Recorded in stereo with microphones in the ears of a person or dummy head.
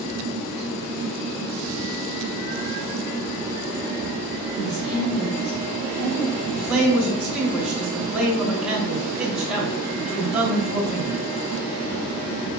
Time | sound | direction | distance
4.5 | a woman speaking | 75° left (ahead or behind) | 2.5 m
6.5 | a man speaking | 10° right (ahead or behind) | 1.6 m